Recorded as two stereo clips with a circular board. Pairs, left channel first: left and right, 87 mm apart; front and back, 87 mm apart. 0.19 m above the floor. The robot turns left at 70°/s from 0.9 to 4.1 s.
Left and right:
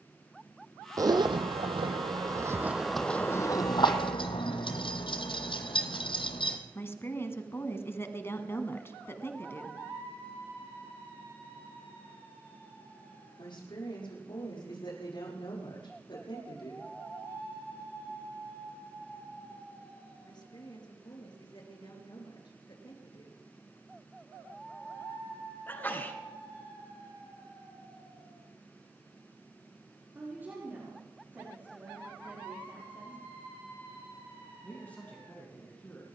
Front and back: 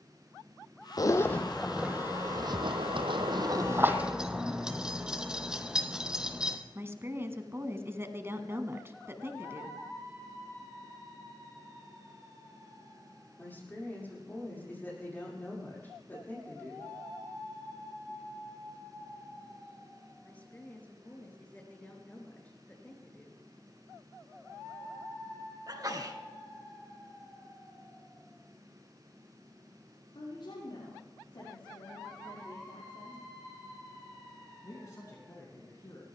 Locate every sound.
1.0 s a zipper: 45° right, 1.3 m; by 6.6 s 100° left, 1.3 m
6.8 s a woman speaking: 135° left, 1.4 m
13.4 s a woman speaking: 70° left, 7.5 m
20.2 s a woman speaking: 70° left, 3.5 m
25.7 s a sneeze: 150° left, 2 m
30.1 s a woman speaking: 25° right, 6.5 m
34.6 s a man speaking: 25° left, 2.5 m